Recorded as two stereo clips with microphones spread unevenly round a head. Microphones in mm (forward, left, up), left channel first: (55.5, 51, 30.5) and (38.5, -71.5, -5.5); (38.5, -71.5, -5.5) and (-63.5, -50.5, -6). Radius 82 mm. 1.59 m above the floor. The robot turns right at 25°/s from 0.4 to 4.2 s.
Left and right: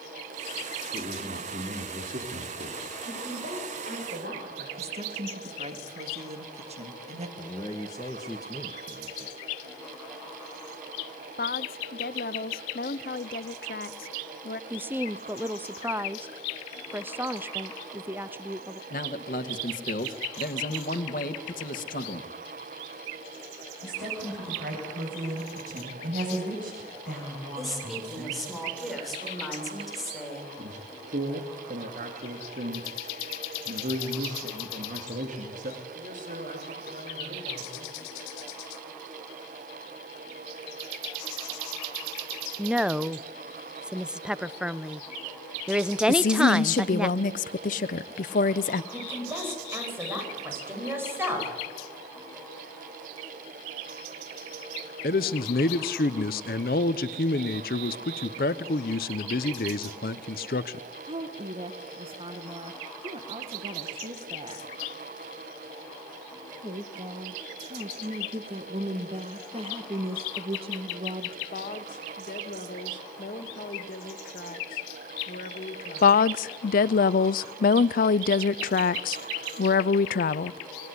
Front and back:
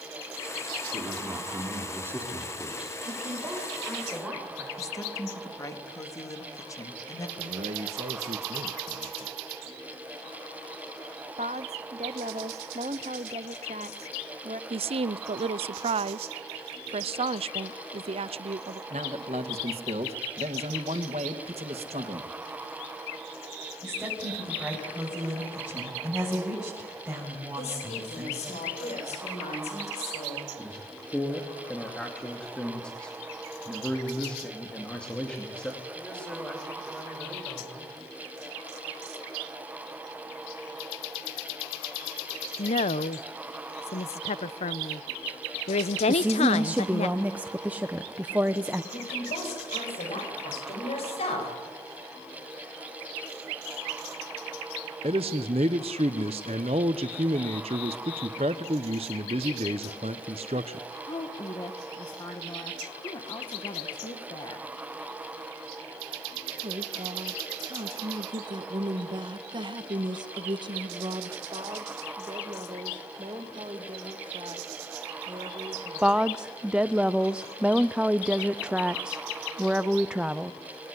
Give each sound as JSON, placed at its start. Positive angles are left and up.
{"t": 0.9, "sound": "a man speaking", "azimuth_deg": -155, "distance_m": 4.0}
{"t": 3.0, "sound": "a woman speaking", "azimuth_deg": -135, "distance_m": 8.0}
{"t": 4.8, "sound": "a woman speaking", "azimuth_deg": -70, "distance_m": 2.5}
{"t": 7.4, "sound": "a man speaking", "azimuth_deg": 145, "distance_m": 1.5}
{"t": 11.4, "sound": "a woman speaking", "azimuth_deg": 115, "distance_m": 0.7}
{"t": 14.7, "sound": "a woman speaking", "azimuth_deg": -170, "distance_m": 0.6}
{"t": 18.9, "sound": "a man speaking", "azimuth_deg": 120, "distance_m": 1.6}
{"t": 23.8, "sound": "a woman speaking", "azimuth_deg": -110, "distance_m": 8.0}
{"t": 27.6, "sound": "a woman speaking", "azimuth_deg": -5, "distance_m": 7.0}
{"t": 30.6, "sound": "a man speaking", "azimuth_deg": -90, "distance_m": 2.5}
{"t": 35.9, "sound": "a man speaking", "azimuth_deg": -90, "distance_m": 7.0}
{"t": 42.6, "sound": "a woman speaking", "azimuth_deg": -10, "distance_m": 0.7}
{"t": 46.1, "sound": "a woman speaking", "azimuth_deg": 85, "distance_m": 0.8}
{"t": 48.9, "sound": "a woman speaking", "azimuth_deg": -25, "distance_m": 8.5}
{"t": 55.0, "sound": "a man speaking", "azimuth_deg": 115, "distance_m": 0.9}
{"t": 61.1, "sound": "a woman speaking", "azimuth_deg": -60, "distance_m": 1.7}
{"t": 66.6, "sound": "a woman speaking", "azimuth_deg": -150, "distance_m": 2.0}
{"t": 71.5, "sound": "a woman speaking", "azimuth_deg": 110, "distance_m": 2.0}
{"t": 76.0, "sound": "a woman speaking", "azimuth_deg": 85, "distance_m": 0.5}